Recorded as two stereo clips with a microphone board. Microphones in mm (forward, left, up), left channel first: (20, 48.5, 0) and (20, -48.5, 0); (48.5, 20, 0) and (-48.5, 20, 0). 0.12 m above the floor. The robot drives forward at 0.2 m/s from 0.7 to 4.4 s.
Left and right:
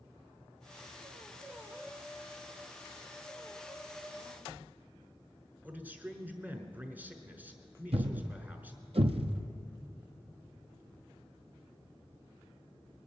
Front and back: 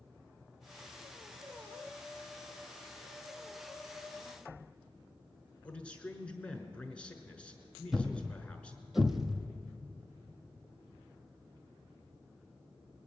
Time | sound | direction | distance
5.6 | a man speaking | 55° right | 1.2 m
7.9 | a thud | 95° right | 0.7 m